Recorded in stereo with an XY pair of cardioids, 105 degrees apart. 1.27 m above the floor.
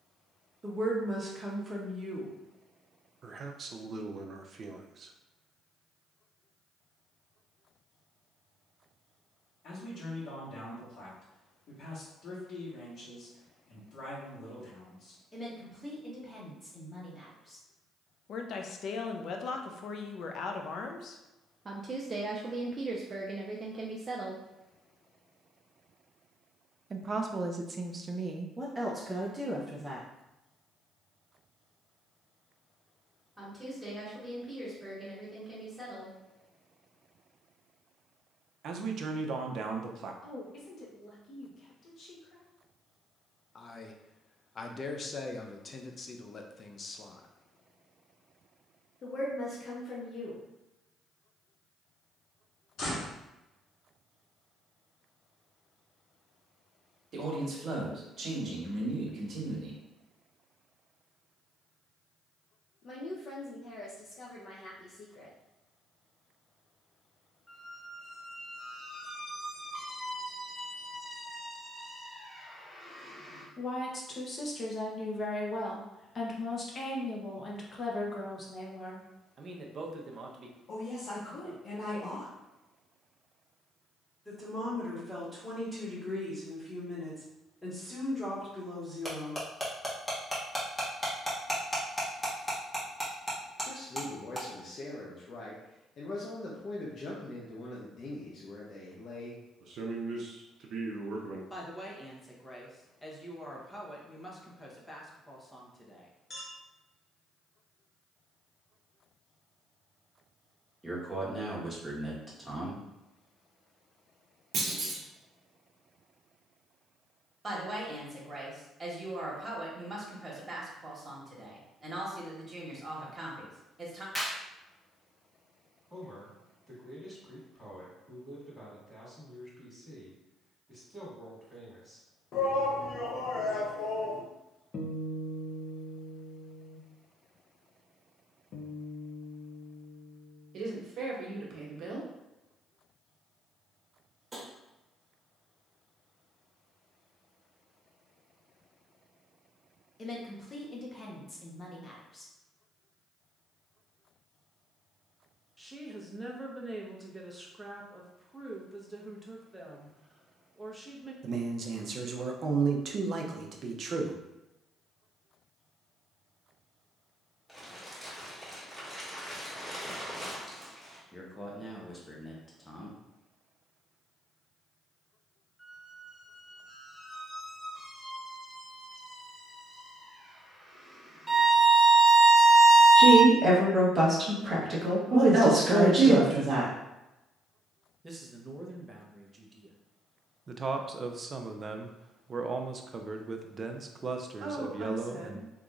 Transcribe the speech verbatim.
The word must come from you. Perhaps a little in our feelings. As we journeyed on down the Platte, we passed thrifty ranches and thriving little towns. It meant complete independence in money matters. Weren't I stale in wedlock before you were out of arms? On Tuesday I shall be in Petersburg and everything can be settled. Impossible as it seems to me, what else could I do after that? On Tuesday I shall be in Petersburg and everything can be settled. As we journeyed on down the Platte. Oh, isn't it lucky you kept it, she cried? I, I dare say I've a tendency to let things slide. The word must come from you. The audience flowed, changing and renewed continually. My new friends in Paris discovered my happy secret. Wyatt's two sisters I knew very well, and most amiable and clever girls they were. I mean that both of them ought to be... Oh yes, I could, and I ought. The thermometer fell twenty-two degrees in a few minutes, and soon dropped below zero. Just knew the voice of the sailor was right, and was on the point of jumping into one of the dinghies where they lay... Assuming this to be your workman. By the way, Anne, said Grace, as you are a poet, you must compose a basketball song today. You're caught now, whispered Ned to Tom. By the way, Anne, said Grace, as you are a poet, you must compose a basketball song today. And I'll see that the juniors all have copies. It's time. Homer, the greatest Greek poet who lived about a thousand years B C, is still world famous. From your asshole. It isn't fair for you to pay the bill. It meant complete independence in money matters. She has never been able to get a scrap of proof as to who took them, or she'd make... The man's answers were only too likely to be true. You're caught now, whispered Ned to Tom. Gee, ever robust and practical. What else could I do after that? This is the northern boundary of Judea. The tops of some of them were almost covered with dense clusters oh, of yellow and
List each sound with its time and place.
0.6 s a woman speaking: 30° right, 1.1 m
3.2 s a man speaking: 45° right, 0.5 m
9.6 s a man speaking: 70° left, 1.6 m
15.3 s a woman speaking: 15° left, 1.8 m
18.3 s a woman speaking: 65° left, 0.5 m
21.6 s a woman speaking: 30° right, 0.5 m
26.9 s a woman speaking: 30° right, 0.5 m
28.6 s a woman speaking: 15° right, 0.7 m
33.4 s a woman speaking: straight ahead, 1.8 m
38.6 s a man speaking: 65° right, 0.5 m
40.2 s a woman speaking: 50° left, 1.1 m
43.5 s a man speaking: 40° left, 0.5 m
49.0 s a woman speaking: 45° left, 0.9 m
52.8 s a door slam: 60° left, 1.5 m
57.1 s a man speaking: 50° right, 1.3 m
62.8 s a woman speaking: 65° left, 0.8 m
67.5 s a squeak: 20° left, 0.8 m
73.6 s a woman speaking: 40° left, 1.0 m
79.4 s a man speaking: 45° right, 0.7 m
80.7 s a woman speaking: 65° left, 1.4 m
84.2 s a woman speaking: 15° left, 1.7 m
89.0 s cutlery clinking: 15° left, 1.2 m
93.7 s a man speaking: 50° left, 0.7 m
99.6 s a man speaking: 65° right, 0.6 m
101.5 s a woman speaking: 10° left, 1.0 m
106.3 s a clink: 30° left, 1.2 m
110.8 s a man speaking: 10° right, 1.4 m
114.5 s a clunk: 60° right, 1.3 m
117.4 s a woman speaking: 20° right, 1.5 m
124.2 s a clap: 10° left, 1.2 m
125.9 s a man speaking: straight ahead, 2.0 m
132.3 s a shout: 60° left, 0.8 m
134.7 s a guitar: 40° left, 0.9 m
138.5 s a guitar: 65° left, 0.7 m
140.5 s a woman speaking: 60° right, 1.2 m
144.3 s tapping: 20° right, 1.4 m
150.0 s a woman speaking: 35° left, 1.0 m
155.6 s a woman speaking: 5° right, 0.9 m
161.2 s a man speaking: 50° right, 0.6 m
167.5 s crumpling: 5° left, 1.8 m
171.1 s a man speaking: 15° left, 0.8 m
175.6 s a squeak: 5° right, 1.2 m
181.3 s a violin: 15° right, 0.5 m
183.0 s a woman speaking: 25° right, 1.5 m
185.1 s a woman speaking: 45° right, 0.9 m
188.0 s a man speaking: 20° right, 0.8 m
190.5 s a man speaking: 35° right, 0.5 m
194.4 s a woman speaking: 65° right, 0.8 m